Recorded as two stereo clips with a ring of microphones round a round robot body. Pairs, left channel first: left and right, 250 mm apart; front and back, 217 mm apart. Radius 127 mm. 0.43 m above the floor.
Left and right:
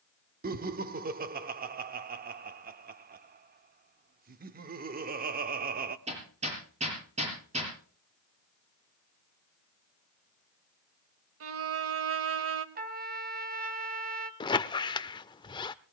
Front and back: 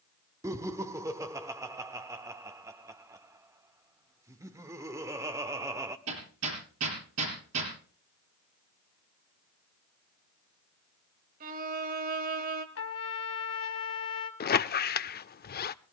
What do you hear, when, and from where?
0.4 s laughter: 110° right, 0.9 m
6.1 s hammering: 155° right, 7.5 m
11.4 s a violin: 125° right, 1.1 m
12.8 s a trumpet: 35° right, 1.9 m
14.4 s a squeak: 25° left, 0.6 m